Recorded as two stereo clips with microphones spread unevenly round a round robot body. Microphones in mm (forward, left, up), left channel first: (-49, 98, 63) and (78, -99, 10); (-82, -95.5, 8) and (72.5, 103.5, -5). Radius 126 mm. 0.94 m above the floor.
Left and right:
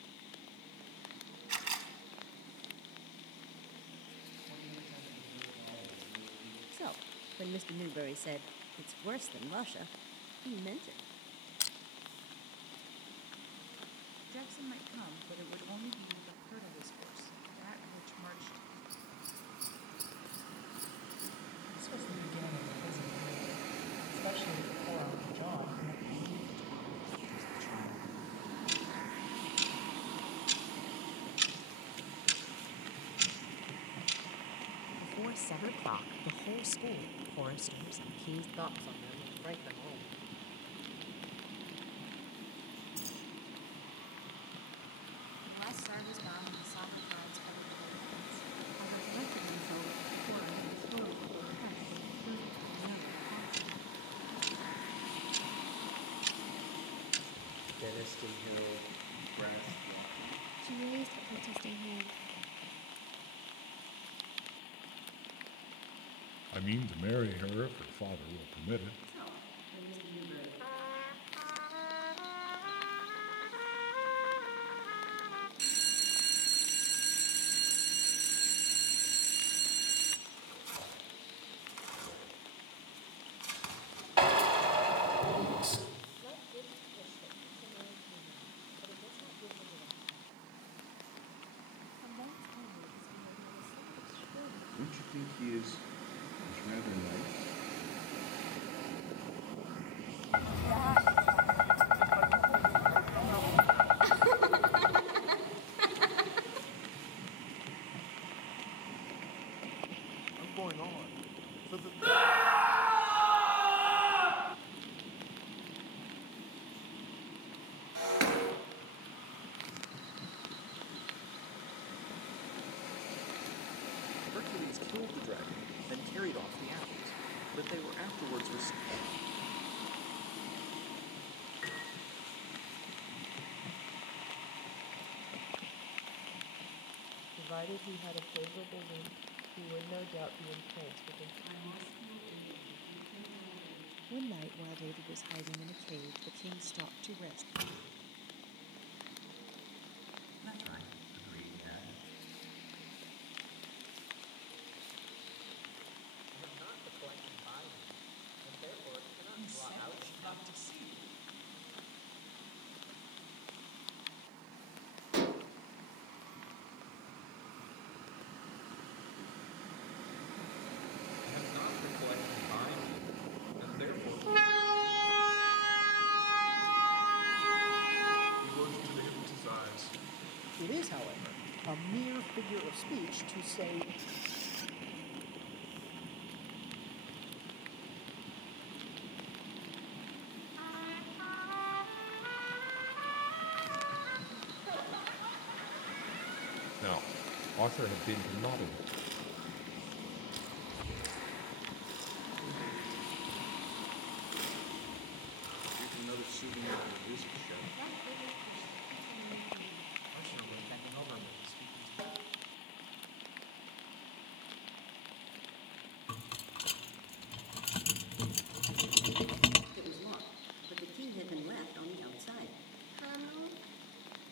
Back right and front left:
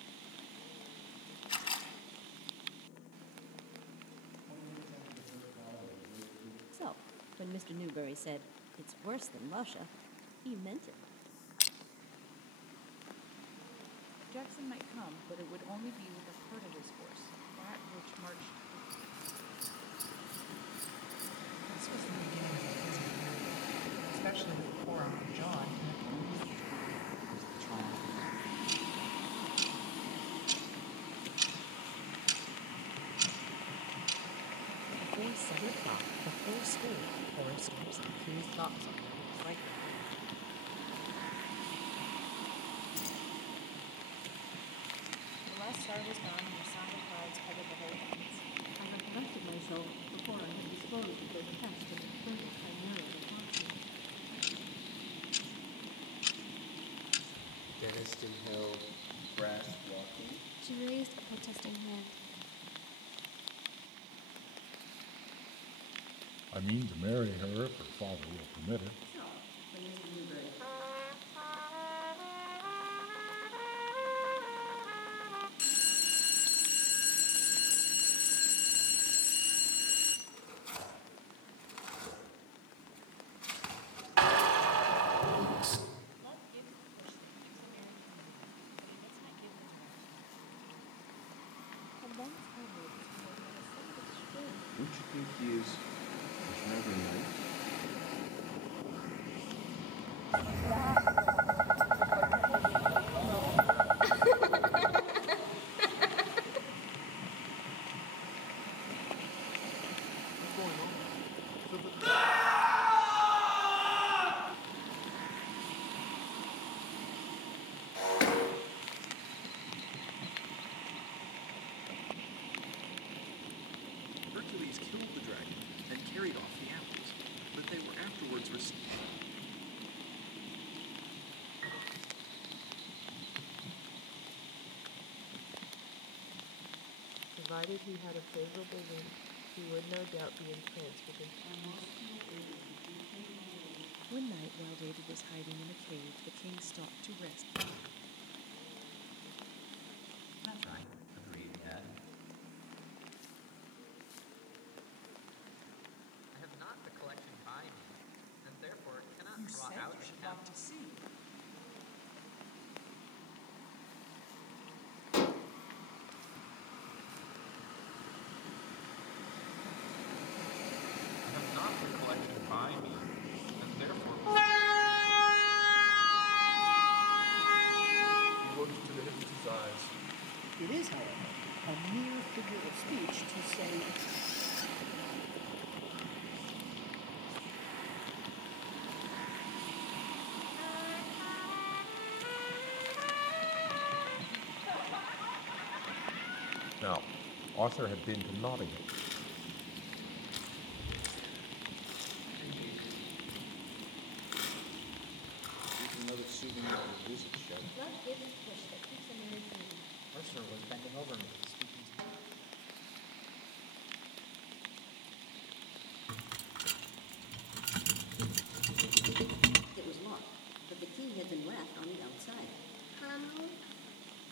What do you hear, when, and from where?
1.5 s a camera shutter: 55° right, 4 m
4.5 s a man speaking: 15° right, 5.5 m
6.7 s a woman speaking: 10° right, 0.6 m
11.6 s crushing: 175° right, 0.8 m
14.3 s a woman speaking: 30° right, 1.9 m
18.9 s scissors: 35° right, 5 m
21.8 s a woman speaking: 125° right, 5 m
26.0 s a man speaking: 35° right, 6.5 m
28.7 s ticking: 20° right, 2.5 m
35.0 s a woman speaking: 95° left, 0.5 m
38.6 s a man speaking: 130° right, 1.5 m
43.0 s keys jangling: 135° right, 6 m
45.5 s a woman speaking: 55° right, 3 m
48.8 s a woman speaking: 80° right, 1.9 m
53.5 s ticking: 100° right, 1.8 m
57.4 s footsteps: 130° right, 3.5 m; by 60.4 s 75° right, 3.5 m
60.6 s a woman speaking: 120° right, 1.3 m
66.5 s a man speaking: 100° left, 0.9 m
69.1 s a woman speaking: 80° right, 9.5 m
70.6 s a trumpet: 130° left, 0.6 m
75.6 s a bell: 90° right, 2 m
80.3 s tearing paper: 40° right, 9 m
84.2 s a drill: 15° left, 4.5 m
86.2 s a woman speaking: 45° left, 3.5 m
92.0 s a woman speaking: 55° right, 1.7 m
94.8 s a man speaking: 100° right, 1.5 m
100.3 s tapping: 130° left, 0.5 m
104.0 s laughter: 70° right, 4 m
110.4 s a man speaking: 150° right, 1.0 m
112.0 s a scream: 30° right, 0.8 m
118.0 s breaking glass: 85° right, 8.5 m
124.3 s a man speaking: 15° left, 1.5 m
128.8 s a whoosh: 25° left, 7 m
131.6 s a piano: 35° left, 7.5 m
137.4 s a woman speaking: 160° right, 0.8 m
141.4 s a woman speaking: 20° right, 8.5 m
144.1 s a woman speaking: 5° right, 0.8 m
147.6 s writing: 35° right, 4.5 m
150.4 s a man speaking: 90° right, 7 m
156.3 s a man speaking: 125° right, 3.5 m
159.4 s a woman speaking: 80° right, 4.5 m
165.1 s dishes clattering: 105° right, 1.2 m
171.3 s a man speaking: 105° right, 4 m
174.3 s a siren: 125° right, 2.5 m; by 178.3 s 140° right, 6 m
178.4 s a man speaking: 30° right, 3.5 m
180.6 s a man speaking: straight ahead, 1.1 m
184.0 s a squeak: 130° right, 1.0 m
190.6 s a trumpet: 70° right, 3 m
194.3 s laughter: 90° right, 0.8 m
196.8 s a man speaking: 165° left, 0.9 m
198.9 s chewing: 115° right, 7.5 m
205.8 s a man speaking: 15° right, 2.5 m
207.8 s a woman speaking: 65° right, 3.5 m
210.1 s a man speaking: 55° right, 4 m
212.0 s a snare drum: 25° left, 2 m
216.1 s a rattle: 50° left, 0.9 m
219.8 s a woman speaking: 90° right, 3 m
222.9 s a child speaking: 90° right, 0.9 m